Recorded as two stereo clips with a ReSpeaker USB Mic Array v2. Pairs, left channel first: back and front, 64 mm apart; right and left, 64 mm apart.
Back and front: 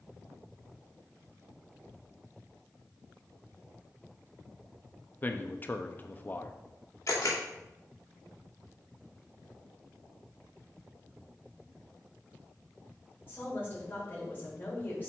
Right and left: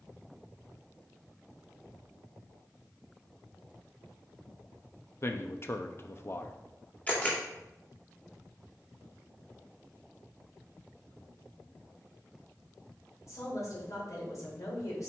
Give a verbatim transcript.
Then he returned to the flyer. Saul must have thought that it was of no use,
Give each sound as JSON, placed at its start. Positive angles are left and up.
{"t": 5.2, "sound": "a man speaking", "azimuth_deg": -125, "distance_m": 0.7}
{"t": 7.1, "sound": "a camera shutter", "azimuth_deg": -155, "distance_m": 2.5}
{"t": 13.3, "sound": "a woman speaking", "azimuth_deg": -120, "distance_m": 3.5}